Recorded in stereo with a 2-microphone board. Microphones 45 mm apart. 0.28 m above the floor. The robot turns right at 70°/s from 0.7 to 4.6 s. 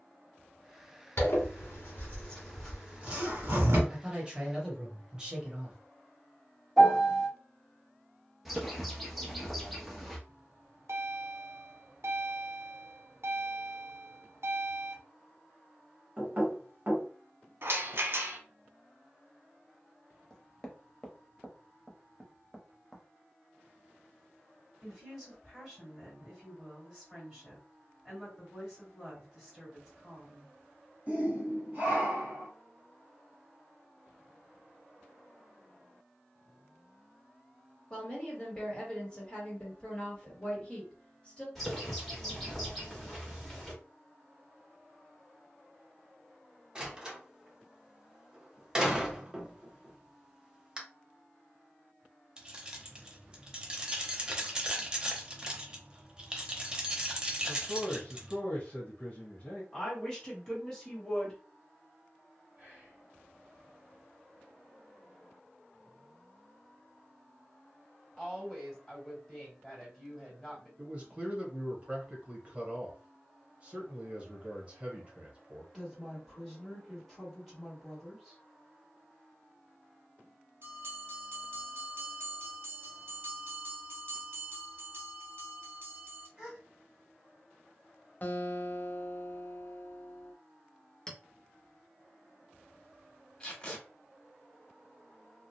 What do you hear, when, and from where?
1.2 s a zipper: 65° left (ahead or behind), 1.2 m; by 3.8 s 70° right (ahead or behind), 1.2 m
3.9 s a man speaking: 20° right (ahead or behind), 0.9 m; by 5.8 s 15° right (ahead or behind), 0.9 m
6.8 s a piano: centre (ahead or behind), 1.4 m
8.4 s a bird: centre (ahead or behind), 0.9 m
10.3 s a bell: 75° right (ahead or behind), 0.6 m
16.2 s knocking: 35° right (ahead or behind), 1.3 m
17.6 s a rattle: 55° right (ahead or behind), 0.5 m
20.3 s knocking: 10° left (ahead or behind), 0.7 m
24.8 s a woman speaking: 5° right (ahead or behind), 1.8 m
31.1 s a shout: 30° right (ahead or behind), 1.3 m
37.9 s a woman speaking: 25° left (ahead or behind), 1.3 m
41.5 s a bird: 5° left (ahead or behind), 1.2 m
46.8 s a door slam: 15° right (ahead or behind), 0.8 m
52.4 s keys jangling: 20° right (ahead or behind), 0.6 m
57.5 s a man speaking: 20° left (ahead or behind), 1.3 m
59.7 s a woman speaking: 15° left (ahead or behind), 1.0 m
62.6 s whispering: 25° right (ahead or behind), 1.5 m
68.2 s a woman speaking: 5° left (ahead or behind), 1.6 m
70.8 s a man speaking: 30° right (ahead or behind), 1.1 m
75.7 s a woman speaking: 5° left (ahead or behind), 1.2 m
80.6 s a bell: 55° right (ahead or behind), 1.1 m
86.4 s a gasp: 5° right (ahead or behind), 1.7 m
88.2 s a guitar: 40° left (ahead or behind), 0.5 m
91.1 s a clink: 10° left (ahead or behind), 0.7 m
93.4 s tape being pulled: 20° left (ahead or behind), 0.9 m